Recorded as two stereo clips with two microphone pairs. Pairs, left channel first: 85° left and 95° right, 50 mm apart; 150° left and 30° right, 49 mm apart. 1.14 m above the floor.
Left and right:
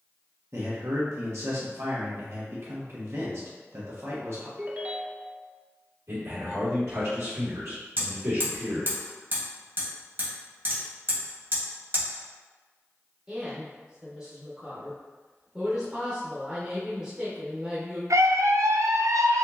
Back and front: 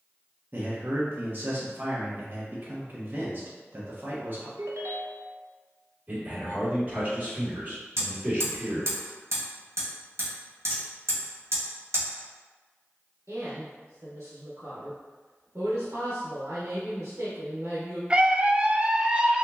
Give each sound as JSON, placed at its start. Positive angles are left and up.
{"t": 0.5, "sound": "a man speaking", "azimuth_deg": -75, "distance_m": 1.1}
{"t": 4.6, "sound": "a ringtone", "azimuth_deg": -40, "distance_m": 0.5}
{"t": 6.1, "sound": "a man speaking", "azimuth_deg": -80, "distance_m": 2.0}
{"t": 8.0, "sound": "hammering", "azimuth_deg": -50, "distance_m": 1.4}
{"t": 13.3, "sound": "a woman speaking", "azimuth_deg": -30, "distance_m": 1.0}
{"t": 18.1, "sound": "a scream", "azimuth_deg": -100, "distance_m": 0.5}